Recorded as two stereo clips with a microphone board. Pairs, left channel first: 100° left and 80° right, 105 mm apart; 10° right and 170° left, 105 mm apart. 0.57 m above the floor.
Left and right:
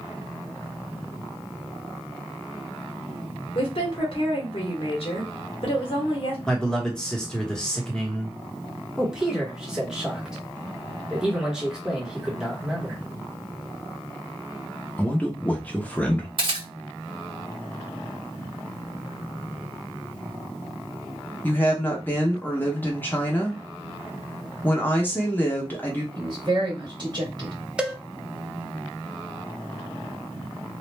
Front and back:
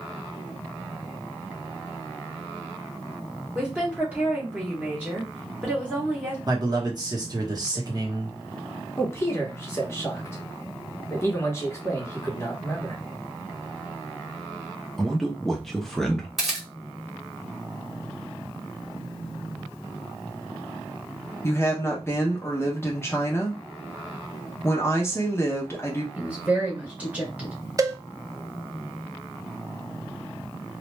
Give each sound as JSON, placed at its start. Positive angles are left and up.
{"t": 3.5, "sound": "a woman speaking", "azimuth_deg": 95, "distance_m": 1.2}
{"t": 6.5, "sound": "a man speaking", "azimuth_deg": 175, "distance_m": 1.0}
{"t": 9.0, "sound": "a man speaking", "azimuth_deg": 0, "distance_m": 1.0}
{"t": 15.0, "sound": "a man speaking", "azimuth_deg": 70, "distance_m": 0.6}
{"t": 16.4, "sound": "a camera shutter", "azimuth_deg": -105, "distance_m": 1.4}
{"t": 21.4, "sound": "a woman speaking", "azimuth_deg": 40, "distance_m": 0.7}
{"t": 26.1, "sound": "a woman speaking", "azimuth_deg": -115, "distance_m": 1.7}
{"t": 27.8, "sound": "a cowbell", "azimuth_deg": -155, "distance_m": 0.5}